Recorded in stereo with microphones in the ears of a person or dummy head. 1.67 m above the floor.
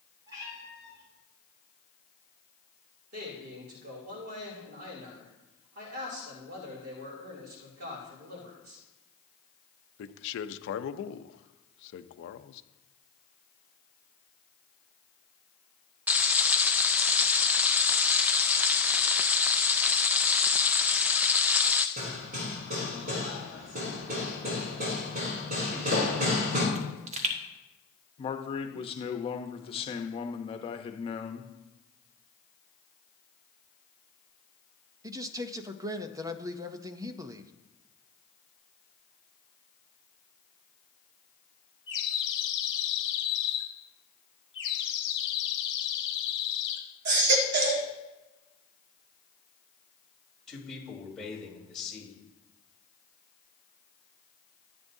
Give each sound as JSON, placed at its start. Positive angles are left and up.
{"t": 0.3, "sound": "a cat meowing", "side_deg": -25, "distance_m": 4.5}
{"t": 3.1, "sound": "a man speaking", "side_deg": -55, "distance_m": 3.0}
{"t": 10.0, "sound": "a man speaking", "side_deg": 70, "distance_m": 0.7}
{"t": 16.1, "sound": "frying", "side_deg": -5, "distance_m": 0.5}
{"t": 22.0, "sound": "hammering", "side_deg": -50, "distance_m": 5.0}
{"t": 26.8, "sound": "a pop", "side_deg": -45, "distance_m": 1.2}
{"t": 28.2, "sound": "a man speaking", "side_deg": 30, "distance_m": 0.9}
{"t": 35.0, "sound": "a man speaking", "side_deg": -20, "distance_m": 0.7}
{"t": 41.9, "sound": "a bird", "side_deg": 25, "distance_m": 2.0}
{"t": 47.0, "sound": "a baby crying", "side_deg": -60, "distance_m": 1.0}
{"t": 50.5, "sound": "a man speaking", "side_deg": 0, "distance_m": 4.0}